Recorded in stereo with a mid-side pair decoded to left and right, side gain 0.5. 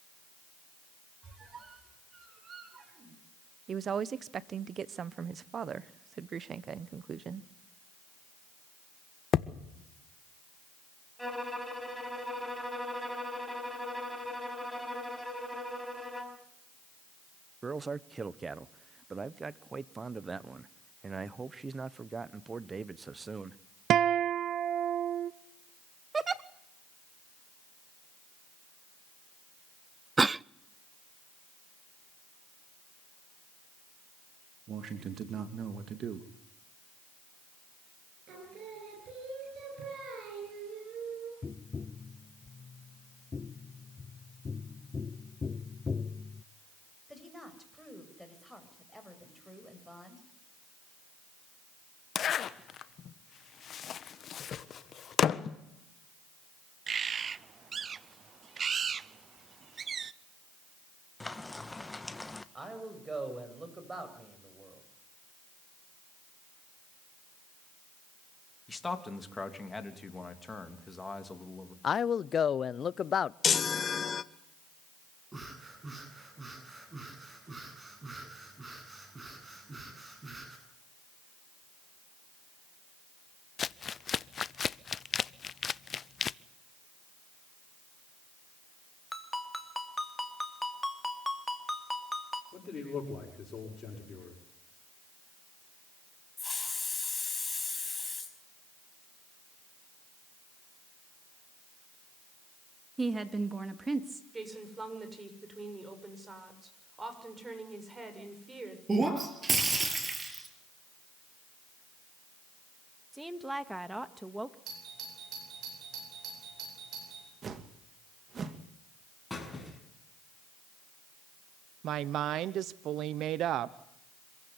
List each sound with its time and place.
1.2 s a squeak: 40° right, 4.5 m
3.7 s a woman speaking: 45° right, 1.2 m
9.3 s hammering: 50° left, 1.6 m
11.2 s a violin: straight ahead, 4.5 m
17.6 s a man speaking: 30° right, 1.2 m
23.9 s a guitar: 60° right, 0.9 m
26.1 s a giggle: 30° right, 1.4 m
30.2 s a cough: 20° right, 0.5 m
34.7 s a man speaking: 55° right, 2.5 m
38.3 s singing: 65° right, 8 m
41.4 s tapping: 25° left, 0.8 m
47.1 s a woman speaking: straight ahead, 7 m
52.1 s a zipper: 50° left, 1.4 m
56.9 s a bird: 40° right, 0.7 m
61.2 s frying: 15° left, 1.6 m
62.5 s a man speaking: 25° right, 7.5 m
68.7 s a man speaking: 20° left, 3.5 m
71.8 s a man speaking: 45° left, 0.7 m
73.4 s a chime: 40° left, 0.9 m
75.3 s breathing: 25° right, 9 m
83.6 s crumpling: 40° left, 0.6 m
89.1 s a ringtone: straight ahead, 2.5 m
92.5 s a man speaking: 35° left, 7.5 m
96.4 s a hiss: 20° left, 5.5 m
103.0 s a woman speaking: 25° right, 3 m
104.3 s a woman speaking: 25° right, 7.5 m
108.9 s breaking glass: 25° right, 6 m
113.1 s a woman speaking: 10° right, 2 m
114.7 s a doorbell: 65° right, 9 m
117.4 s a whoosh: 45° right, 2.5 m
119.3 s a squeak: 15° left, 7 m
121.8 s a woman speaking: 65° right, 0.9 m